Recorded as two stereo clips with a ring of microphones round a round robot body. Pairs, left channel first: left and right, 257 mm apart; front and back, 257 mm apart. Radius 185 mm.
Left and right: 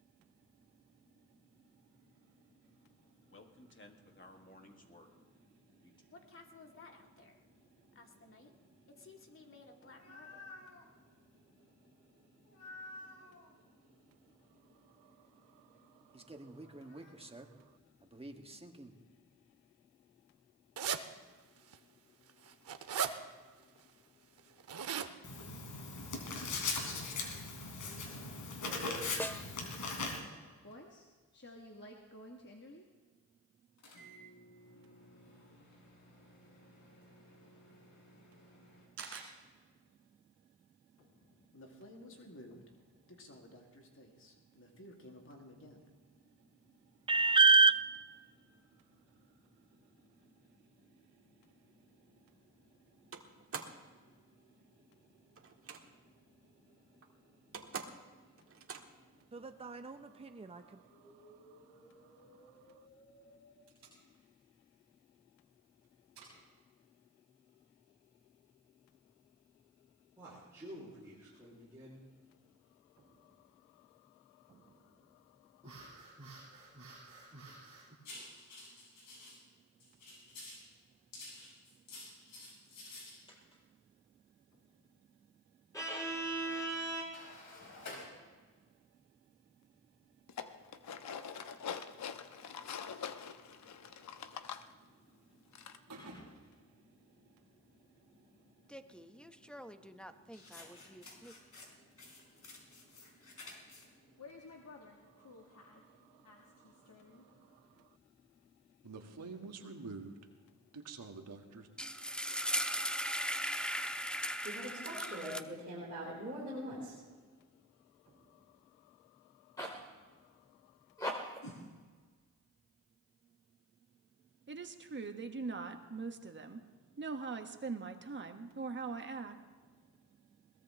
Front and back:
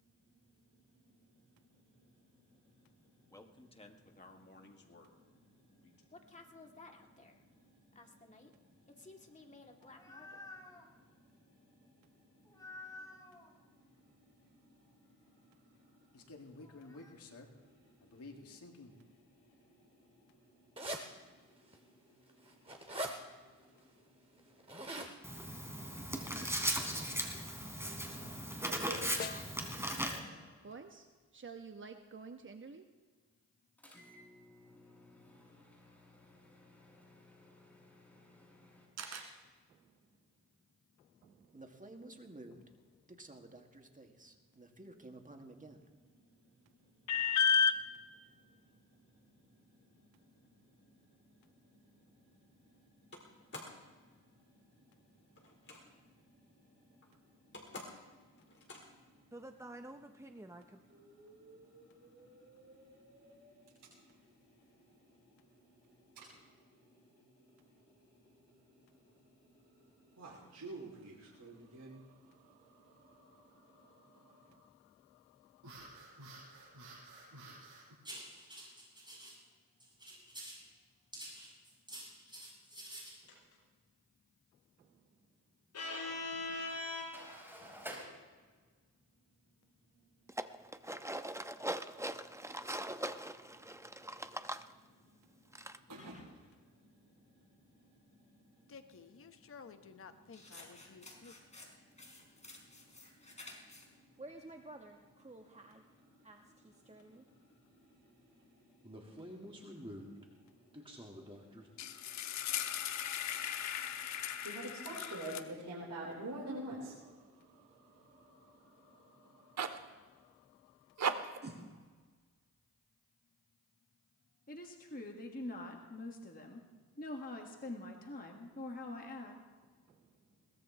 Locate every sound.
3.3 s a man speaking: 75° left, 1.8 m; by 6.0 s 20° left, 2.5 m
6.1 s a woman speaking: 60° left, 2.5 m
9.8 s a cat meowing: 75° left, 3.5 m
16.1 s a man speaking: 25° right, 1.9 m
20.8 s a zipper: 110° right, 0.7 m
25.2 s writing: 100° left, 3 m
29.2 s a snare drum: 10° left, 0.6 m
30.6 s a woman speaking: 140° left, 0.9 m
33.8 s a microwave: 85° left, 6.5 m
39.0 s a camera shutter: 140° right, 1.5 m
41.5 s a man speaking: 125° left, 2 m
47.1 s an alarm: 15° right, 0.7 m
53.1 s a door slam: 60° right, 1.6 m
59.3 s a woman speaking: 115° right, 0.6 m
60.9 s an explosion: 155° left, 9 m
63.7 s tape being pulled: 140° right, 6.5 m
70.2 s a man speaking: 170° right, 3 m
75.6 s breathing: 165° right, 6.5 m
78.0 s writing: 110° left, 8.5 m
83.3 s a dropped coin: 20° left, 9 m
85.7 s a violin: 15° left, 9 m
87.1 s a sliding door: 100° left, 4.5 m
90.3 s dishes clattering: 100° left, 0.8 m
95.9 s a thud: 140° right, 5.5 m
98.7 s a woman speaking: 5° left, 1.1 m
100.3 s scissors: 65° left, 4.5 m
104.2 s a woman speaking: 115° left, 1.2 m
108.8 s a man speaking: 105° right, 1.5 m
111.8 s frying: 5° left, 1.0 m
114.4 s a woman speaking: 155° right, 4 m
119.6 s a zipper: 170° left, 1.0 m
121.4 s a whoosh: 135° left, 4 m
124.5 s a woman speaking: 55° right, 1.5 m